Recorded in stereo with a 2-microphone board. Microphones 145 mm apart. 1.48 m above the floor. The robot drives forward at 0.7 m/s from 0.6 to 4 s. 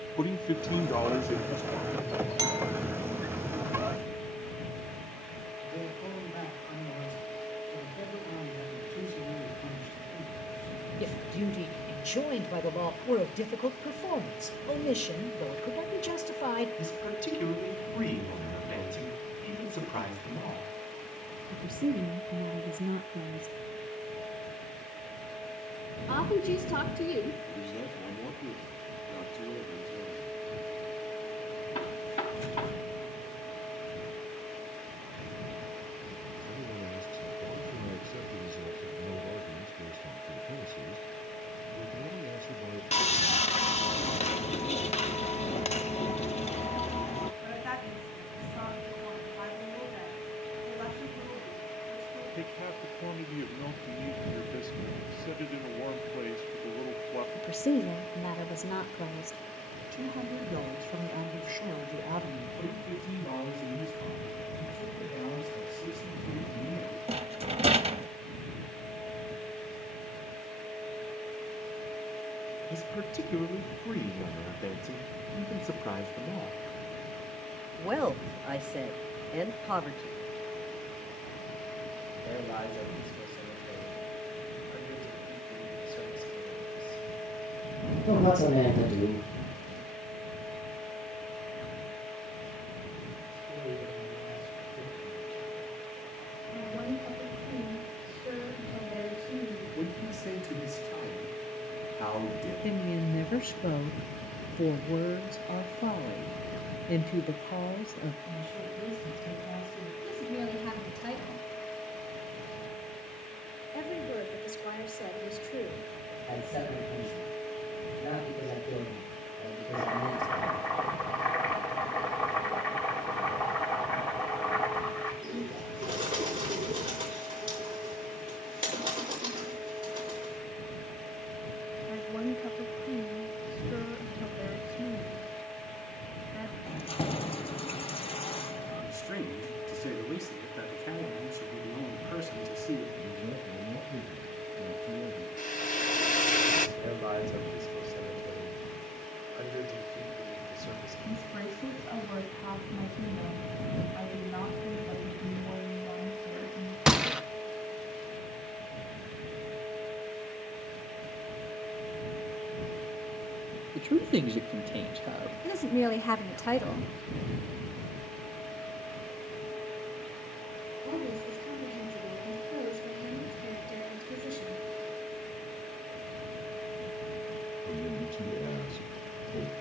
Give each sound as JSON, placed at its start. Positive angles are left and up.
{"t": 0.2, "sound": "a man speaking", "side_deg": 30, "distance_m": 0.7}
{"t": 2.4, "sound": "a clink", "side_deg": -30, "distance_m": 1.7}
{"t": 5.6, "sound": "a man speaking", "side_deg": 65, "distance_m": 6.5}
{"t": 11.0, "sound": "a man speaking", "side_deg": 55, "distance_m": 1.4}
{"t": 16.8, "sound": "a man speaking", "side_deg": 65, "distance_m": 4.0}
{"t": 21.5, "sound": "a woman speaking", "side_deg": -85, "distance_m": 1.3}
{"t": 26.1, "sound": "a woman speaking", "side_deg": 70, "distance_m": 1.0}
{"t": 27.5, "sound": "a man speaking", "side_deg": 55, "distance_m": 3.5}
{"t": 31.8, "sound": "a gunshot", "side_deg": 55, "distance_m": 1.9}
{"t": 36.4, "sound": "a man speaking", "side_deg": -70, "distance_m": 1.0}
{"t": 42.9, "sound": "sawing", "side_deg": 50, "distance_m": 0.6}
{"t": 47.4, "sound": "a woman speaking", "side_deg": -5, "distance_m": 9.0}
{"t": 52.4, "sound": "a man speaking", "side_deg": 75, "distance_m": 0.9}
{"t": 57.4, "sound": "a woman speaking", "side_deg": 45, "distance_m": 0.7}
{"t": 59.9, "sound": "a woman speaking", "side_deg": -70, "distance_m": 1.2}
{"t": 62.6, "sound": "a man speaking", "side_deg": 85, "distance_m": 6.5}
{"t": 67.1, "sound": "a rattle", "side_deg": -45, "distance_m": 0.6}
{"t": 72.7, "sound": "a man speaking", "side_deg": 20, "distance_m": 1.2}
{"t": 77.8, "sound": "a woman speaking", "side_deg": -5, "distance_m": 0.9}
{"t": 82.2, "sound": "a man speaking", "side_deg": 35, "distance_m": 4.5}
{"t": 88.1, "sound": "a man speaking", "side_deg": 70, "distance_m": 5.5}
{"t": 93.3, "sound": "a man speaking", "side_deg": -35, "distance_m": 9.0}
{"t": 96.5, "sound": "a woman speaking", "side_deg": -10, "distance_m": 4.0}
{"t": 99.8, "sound": "a man speaking", "side_deg": 50, "distance_m": 6.5}
{"t": 102.6, "sound": "a woman speaking", "side_deg": 80, "distance_m": 0.7}
{"t": 108.2, "sound": "a woman speaking", "side_deg": 75, "distance_m": 3.5}
{"t": 110.0, "sound": "a woman speaking", "side_deg": 5, "distance_m": 5.5}
{"t": 113.7, "sound": "a woman speaking", "side_deg": 80, "distance_m": 1.5}
{"t": 116.3, "sound": "a man speaking", "side_deg": 80, "distance_m": 4.5}
{"t": 119.7, "sound": "chopping", "side_deg": 15, "distance_m": 3.5}
{"t": 125.2, "sound": "a bird", "side_deg": -35, "distance_m": 5.5}
{"t": 131.9, "sound": "a woman speaking", "side_deg": 0, "distance_m": 0.5}
{"t": 136.7, "sound": "keys jangling", "side_deg": 40, "distance_m": 0.5}
{"t": 138.8, "sound": "a man speaking", "side_deg": 25, "distance_m": 3.5}
{"t": 142.9, "sound": "a man speaking", "side_deg": -75, "distance_m": 2.5}
{"t": 145.4, "sound": "a hair dryer", "side_deg": 65, "distance_m": 0.7}
{"t": 146.8, "sound": "a man speaking", "side_deg": -25, "distance_m": 3.5}
{"t": 151.1, "sound": "a woman speaking", "side_deg": 20, "distance_m": 7.0}
{"t": 156.9, "sound": "a gunshot", "side_deg": -5, "distance_m": 0.6}
{"t": 163.8, "sound": "a man speaking", "side_deg": -40, "distance_m": 0.7}
{"t": 165.4, "sound": "a woman speaking", "side_deg": 20, "distance_m": 0.9}
{"t": 170.8, "sound": "a woman speaking", "side_deg": -70, "distance_m": 6.0}
{"t": 177.7, "sound": "a man speaking", "side_deg": 60, "distance_m": 2.0}